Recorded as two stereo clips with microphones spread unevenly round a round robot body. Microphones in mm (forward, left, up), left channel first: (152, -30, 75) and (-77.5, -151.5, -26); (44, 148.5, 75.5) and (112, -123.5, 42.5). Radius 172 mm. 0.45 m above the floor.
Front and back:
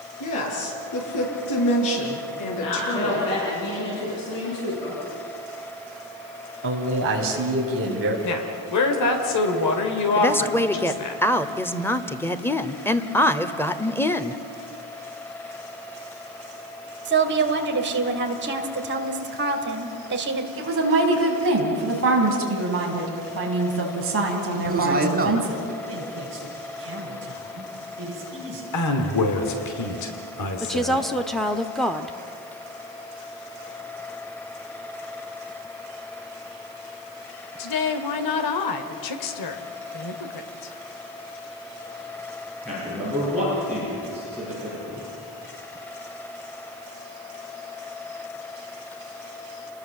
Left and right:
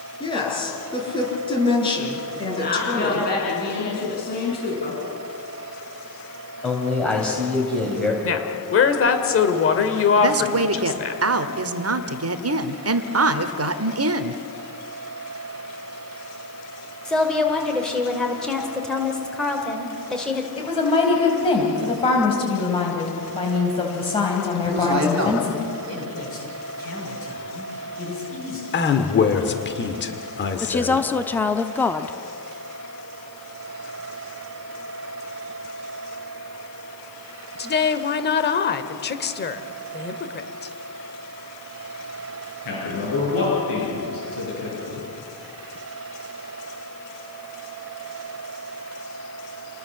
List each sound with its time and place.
0.2 s a woman speaking: 30° left, 7 m
2.6 s a woman speaking: 50° left, 6 m
6.6 s a man speaking: 165° right, 3.5 m
8.2 s a woman speaking: 65° left, 2.5 m
10.2 s a woman speaking: 65° right, 1.3 m
17.1 s a woman speaking: 165° right, 1.9 m
20.6 s a woman speaking: straight behind, 3.5 m
24.6 s a man speaking: 115° right, 2.5 m
25.9 s a man speaking: 155° left, 9 m
28.7 s a man speaking: 60° left, 2 m
30.6 s a woman speaking: 165° right, 0.8 m
37.6 s a woman speaking: 50° left, 1.7 m
42.6 s a man speaking: 115° left, 9 m